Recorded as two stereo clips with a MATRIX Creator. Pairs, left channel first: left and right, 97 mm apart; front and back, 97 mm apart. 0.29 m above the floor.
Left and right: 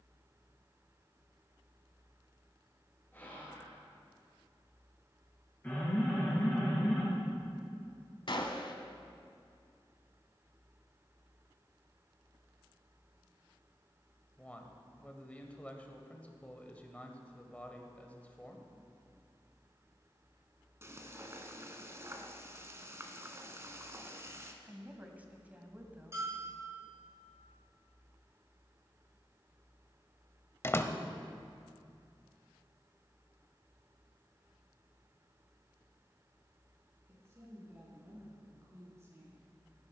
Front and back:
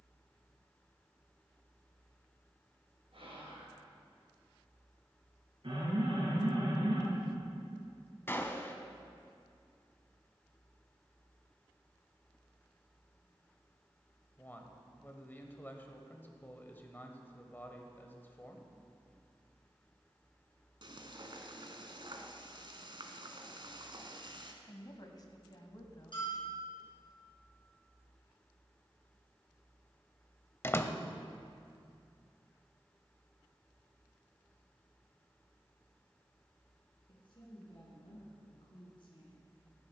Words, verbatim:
one. Whether the intellectual principle is united to the body as its form. I never expected I would, though. It's in Vietnam, Queen saying.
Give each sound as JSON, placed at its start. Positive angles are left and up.
{"t": 3.1, "sound": "whispering", "azimuth_deg": 160, "distance_m": 3.5}
{"t": 5.6, "sound": "an alarm", "azimuth_deg": 160, "distance_m": 4.5}
{"t": 8.3, "sound": "a gunshot", "azimuth_deg": 65, "distance_m": 1.0}
{"t": 14.4, "sound": "a man speaking", "azimuth_deg": 35, "distance_m": 1.1}
{"t": 20.8, "sound": "frying", "azimuth_deg": -150, "distance_m": 1.1}
{"t": 24.6, "sound": "a woman speaking", "azimuth_deg": -20, "distance_m": 1.5}
{"t": 26.1, "sound": "a bell", "azimuth_deg": -30, "distance_m": 4.0}
{"t": 30.6, "sound": "a door slam", "azimuth_deg": 45, "distance_m": 0.7}
{"t": 37.1, "sound": "a woman speaking", "azimuth_deg": -30, "distance_m": 3.5}